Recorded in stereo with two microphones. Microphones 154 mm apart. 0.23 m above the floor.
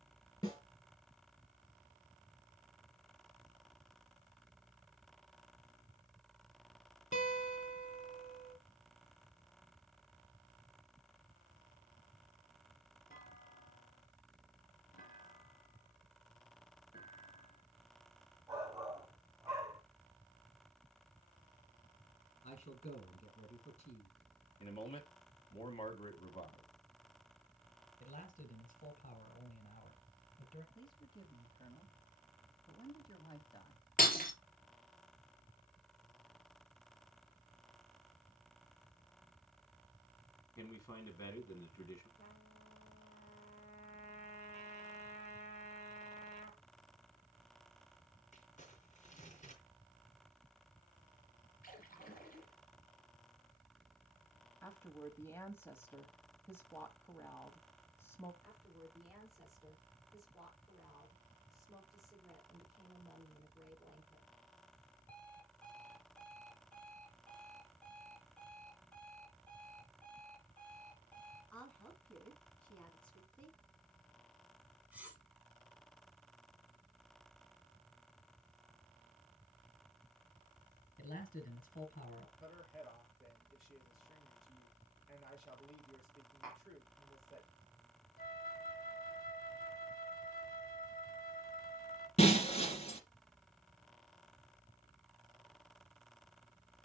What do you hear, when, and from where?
0.4 s a snare drum: 25° left (ahead or behind), 5 m
7.1 s a guitar: 55° left (ahead or behind), 2.5 m
13.1 s a clunk: 70° left (ahead or behind), 3 m
18.5 s a shout: 15° right (ahead or behind), 1.5 m
22.4 s a man speaking: 50° left (ahead or behind), 1.9 m
24.6 s a man speaking: 40° left (ahead or behind), 1.3 m
28.0 s a man speaking: 60° left (ahead or behind), 2.5 m
30.8 s a man speaking: 30° left (ahead or behind), 1.5 m
34.0 s breaking glass: 70° left (ahead or behind), 1.0 m
40.6 s a man speaking: 20° left (ahead or behind), 2.5 m
42.2 s a trumpet: 45° left (ahead or behind), 3 m
48.3 s crumpling: 55° left (ahead or behind), 3 m
51.6 s a splash: 70° left (ahead or behind), 2.5 m
54.6 s a woman speaking: 15° left (ahead or behind), 1.0 m
58.4 s a woman speaking: 5° right (ahead or behind), 4 m
65.1 s an alarm clock: 10° left (ahead or behind), 3.5 m
71.5 s a woman speaking: 10° left (ahead or behind), 2 m
74.9 s cutlery clinking: 10° right (ahead or behind), 3.5 m
81.0 s a man speaking: 70° left (ahead or behind), 2.5 m
82.4 s a man speaking: centre (ahead or behind), 5.5 m
86.4 s tapping: centre (ahead or behind), 3.5 m
88.2 s a flute: 75° left (ahead or behind), 0.7 m
92.2 s breaking glass: 45° left (ahead or behind), 2 m